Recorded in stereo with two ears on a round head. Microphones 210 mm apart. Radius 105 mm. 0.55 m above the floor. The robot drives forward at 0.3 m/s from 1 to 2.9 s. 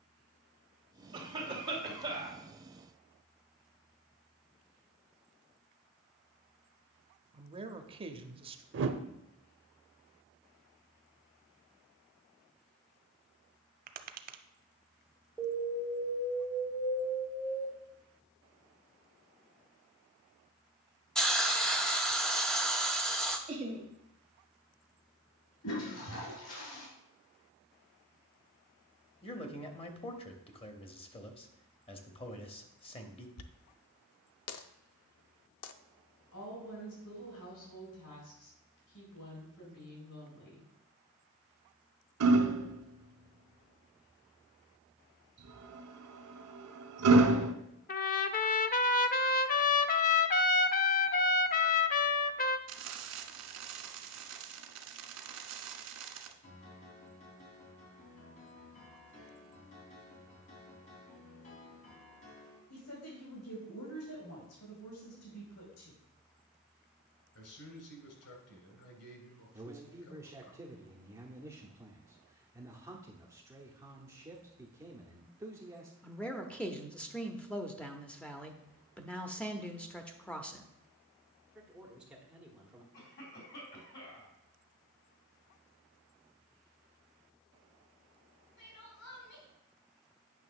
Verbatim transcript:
On rare occasions, "You're looking at my portrait," declared Missus Phillips, as the poetess sang deep. All one's little household tasks keep one from being lonely. He said that he would give orders at once for the horses to be put to. As soon as he was tucked in, I gave him a There was feverish activity in the ammunition plants, and the hunting of stray Han ships became an enthusiastic... On rare occasions, a stream flows down this valley, but now sand dunes stretch across it. Strict orders kept anyone from...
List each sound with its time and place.
1.1 s a cough: 20° right (ahead or behind), 2.0 m
7.3 s a man speaking: 25° right (ahead or behind), 0.6 m
8.7 s a whoosh: 50° right (ahead or behind), 0.6 m
13.9 s tapping: 40° right (ahead or behind), 0.6 m
15.4 s an alarm: 5° left (ahead or behind), 2.5 m
21.1 s a hiss: centre (ahead or behind), 0.7 m
23.5 s laughter: 30° right (ahead or behind), 1.0 m
25.6 s a toilet flushing: 75° left (ahead or behind), 3.5 m
29.2 s a man speaking: 25° left (ahead or behind), 0.9 m
33.4 s a dropped coin: 70° left (ahead or behind), 0.5 m
36.3 s a woman speaking: 75° left (ahead or behind), 4.5 m
42.2 s hammering: 70° right (ahead or behind), 0.8 m
47.9 s a trumpet: 35° left (ahead or behind), 0.5 m
52.7 s frying: 80° right, 1.4 m
56.4 s a piano: 35° left (ahead or behind), 2.5 m
62.7 s a woman speaking: 65° left (ahead or behind), 4 m
67.3 s a man speaking: 70° left (ahead or behind), 2.5 m
69.5 s a man speaking: 15° right (ahead or behind), 0.9 m
76.0 s a man speaking: 5° left (ahead or behind), 0.8 m
81.5 s a man speaking: 5° right (ahead or behind), 1.5 m
82.9 s a cough: 45° left (ahead or behind), 3.5 m
88.6 s crying: 80° left, 4.5 m